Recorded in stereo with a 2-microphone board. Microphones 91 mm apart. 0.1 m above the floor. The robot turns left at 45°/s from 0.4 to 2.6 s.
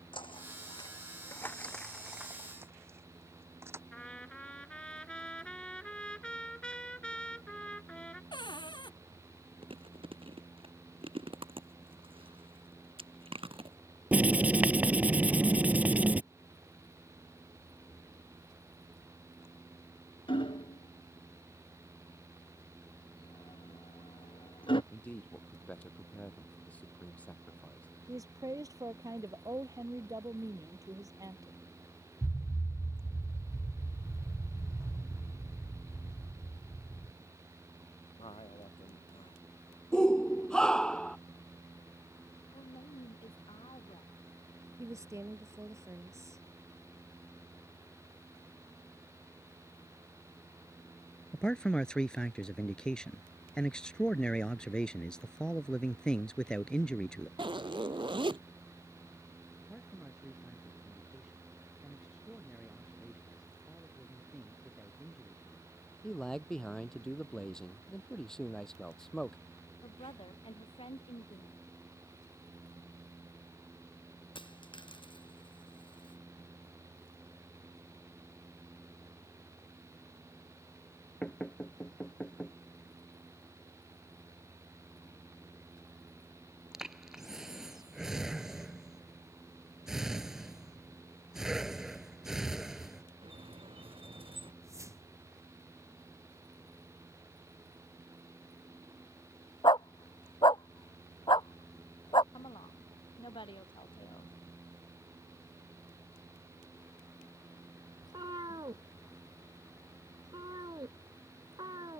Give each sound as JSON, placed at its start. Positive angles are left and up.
{"t": 0.1, "sound": "knocking", "side_deg": 65}
{"t": 3.9, "sound": "a trumpet", "side_deg": 10}
{"t": 8.3, "sound": "a cupboard door", "side_deg": 55}
{"t": 9.6, "sound": "chewing", "side_deg": -80}
{"t": 14.1, "sound": "writing", "side_deg": -15}
{"t": 17.6, "sound": "an explosion", "side_deg": 55}
{"t": 20.3, "sound": "hammering", "side_deg": 65}
{"t": 24.9, "sound": "a man speaking", "side_deg": 15}
{"t": 28.1, "sound": "a woman speaking", "side_deg": -40}
{"t": 32.2, "sound": "an explosion", "side_deg": -10}
{"t": 38.2, "sound": "a man speaking", "side_deg": 80}
{"t": 39.9, "sound": "a shout", "side_deg": 10}
{"t": 42.5, "sound": "a woman speaking", "side_deg": 75}
{"t": 44.8, "sound": "a woman speaking", "side_deg": -35}
{"t": 51.3, "sound": "a man speaking", "side_deg": 10}
{"t": 57.4, "sound": "a zipper", "side_deg": -70}
{"t": 59.6, "sound": "a man speaking", "side_deg": -5}
{"t": 66.0, "sound": "a man speaking", "side_deg": 5}
{"t": 69.8, "sound": "a woman speaking", "side_deg": 75}
{"t": 74.3, "sound": "a dropped coin", "side_deg": 65}
{"t": 81.2, "sound": "knocking", "side_deg": 15}
{"t": 86.7, "sound": "breathing", "side_deg": -5}
{"t": 93.2, "sound": "a squeak", "side_deg": -80}
{"t": 94.6, "sound": "a whoosh", "side_deg": -30}
{"t": 99.6, "sound": "a dog barking", "side_deg": 60}
{"t": 102.3, "sound": "a woman speaking", "side_deg": 65}
{"t": 108.0, "sound": "a cat meowing", "side_deg": -50}